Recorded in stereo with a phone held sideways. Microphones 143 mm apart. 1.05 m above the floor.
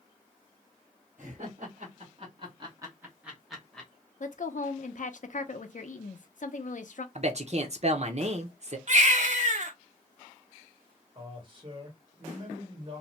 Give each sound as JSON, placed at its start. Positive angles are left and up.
{"t": 1.2, "sound": "laughter", "side_deg": -65, "distance_m": 1.4}
{"t": 4.2, "sound": "a woman speaking", "side_deg": 60, "distance_m": 0.5}
{"t": 7.2, "sound": "a man speaking", "side_deg": -50, "distance_m": 0.6}
{"t": 8.9, "sound": "a baby crying", "side_deg": -60, "distance_m": 0.8}
{"t": 11.2, "sound": "a man speaking", "side_deg": -35, "distance_m": 1.6}